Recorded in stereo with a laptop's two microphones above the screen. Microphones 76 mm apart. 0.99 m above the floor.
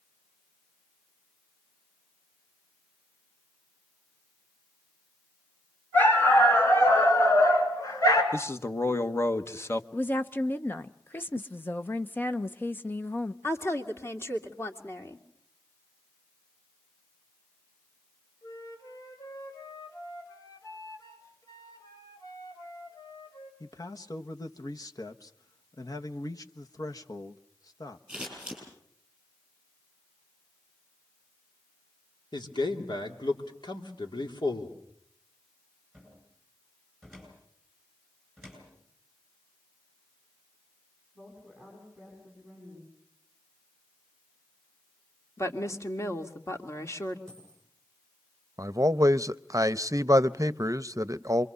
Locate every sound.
5.9 s a dog barking: 25° left (ahead or behind), 2.5 m; by 8.2 s 45° left (ahead or behind), 3.5 m
8.3 s a man speaking: 35° left (ahead or behind), 1.2 m
9.9 s a woman speaking: 25° left (ahead or behind), 0.8 m
13.4 s a woman speaking: 35° left (ahead or behind), 2.5 m
18.4 s a flute: 50° left (ahead or behind), 4 m
23.6 s a man speaking: 50° left (ahead or behind), 1.3 m
28.1 s scissors: 5° right (ahead or behind), 7 m
32.3 s a man speaking: 75° left (ahead or behind), 3 m
35.9 s a cupboard door: 5° left (ahead or behind), 8.5 m
41.1 s a woman speaking: 15° left (ahead or behind), 8 m
45.4 s a woman speaking: 40° left (ahead or behind), 2 m
47.3 s a dropped coin: 10° left (ahead or behind), 8 m
48.6 s a man speaking: 45° right (ahead or behind), 0.7 m